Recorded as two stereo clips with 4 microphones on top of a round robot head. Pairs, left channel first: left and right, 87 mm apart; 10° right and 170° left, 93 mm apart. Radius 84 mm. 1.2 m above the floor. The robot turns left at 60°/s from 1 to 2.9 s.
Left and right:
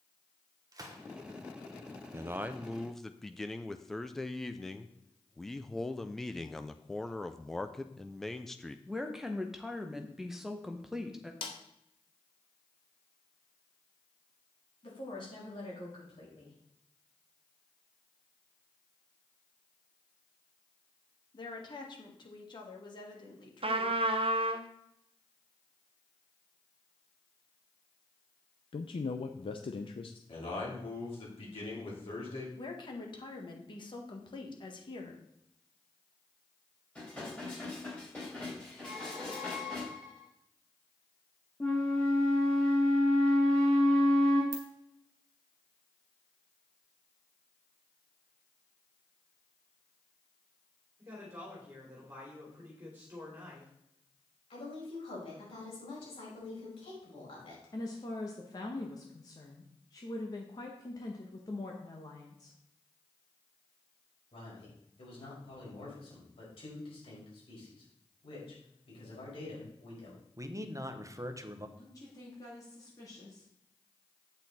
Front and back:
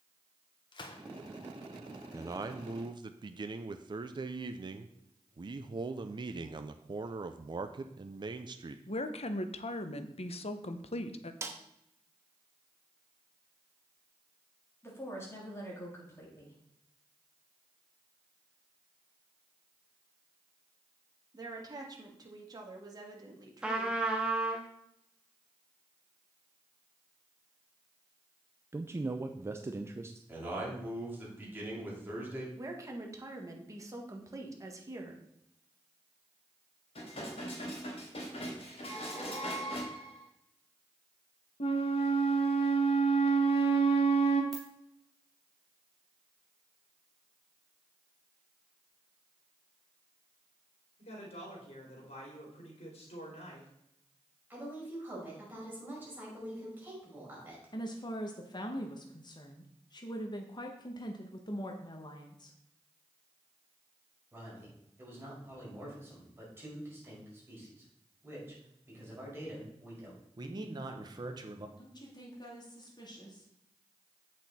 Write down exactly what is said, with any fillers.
And I move that beginning with Thursday evening, we hold a meeting on the corner of Market and Main Street. Where can retirement be so complete? The forest never let it go completely. Their attachment to each other was evidently true. Don't you know what vested interests? And I move that beginning with Thursday... Where can retirement be so complete as here? I got a dollar here that'll buy you a pretty good store knife. I believe you hope it about as much as I believe him capable of it. And as far as the family was concerned, she would have been quite contented with the Morton alliance. Ronnie, it was not polymorphism, but two distinct species, which, because of our datum, we don't. We need not refer to remote... Don't you think that is suspicious?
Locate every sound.
0.7 s a gunshot: 40° right, 1.2 m; by 1.0 s 45° right, 1.2 m
2.1 s a man speaking: 135° right, 0.6 m; by 8.8 s 175° left, 0.6 m
8.9 s a woman speaking: straight ahead, 0.8 m
11.4 s a snare drum: 110° left, 1.0 m
14.8 s a woman speaking: 55° left, 3.5 m
21.3 s a woman speaking: 125° left, 1.9 m
23.6 s a trumpet: 105° right, 0.7 m
28.7 s a man speaking: 110° left, 0.6 m
30.3 s a man speaking: 105° left, 3 m
32.5 s a woman speaking: 115° left, 1.8 m
37.0 s dishes clattering: 10° left, 3.5 m
38.8 s a squeak: 5° left, 3.5 m
41.6 s a flute: 15° left, 1.1 m
44.5 s a ringtone: 95° right, 0.8 m
51.0 s a man speaking: 15° right, 3.5 m
54.5 s a woman speaking: 105° left, 5.5 m
57.7 s a woman speaking: 35° left, 0.9 m
64.3 s a man speaking: 110° left, 5.5 m
70.4 s a man speaking: 140° right, 1.0 m
71.8 s a woman speaking: 35° left, 3 m